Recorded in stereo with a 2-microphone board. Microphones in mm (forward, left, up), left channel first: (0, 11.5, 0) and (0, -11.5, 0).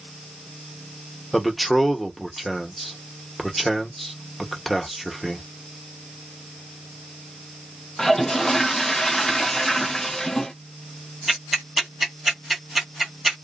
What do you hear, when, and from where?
1.3 s a man speaking: 5° right (ahead or behind), 0.9 m
8.0 s a toilet flushing: 25° left (ahead or behind), 0.6 m
11.3 s ticking: 10° right (ahead or behind), 1.5 m